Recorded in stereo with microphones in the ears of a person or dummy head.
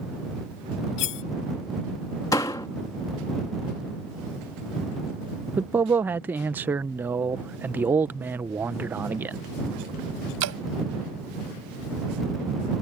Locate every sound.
1.0 s cutlery clinking: 65° left (ahead or behind)
2.3 s a door slam: 15° left (ahead or behind)
5.6 s a man speaking: 10° right (ahead or behind)
10.4 s dripping: 80° right